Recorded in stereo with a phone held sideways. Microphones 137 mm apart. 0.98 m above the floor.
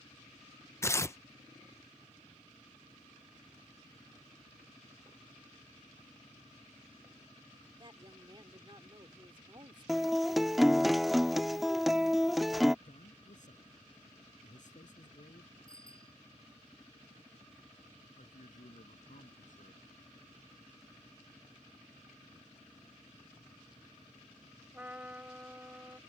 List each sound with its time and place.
0.8 s tearing paper: 20° left (ahead or behind)
7.8 s a woman speaking: 35° right (ahead or behind)
9.9 s a guitar: centre (ahead or behind)
12.8 s a man speaking: 65° left (ahead or behind)
15.7 s a bicycle bell: 25° right (ahead or behind)
18.1 s a man speaking: 75° left (ahead or behind)
24.7 s a trumpet: 15° right (ahead or behind)